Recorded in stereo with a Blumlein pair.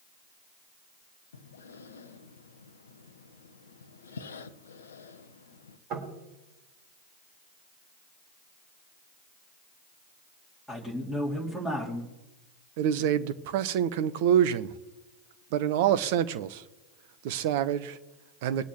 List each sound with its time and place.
1.3 s breathing: 70° left, 0.7 m
5.9 s knocking: 40° right, 4 m
10.7 s a man speaking: 5° right, 2.5 m
12.8 s a man speaking: 50° right, 0.8 m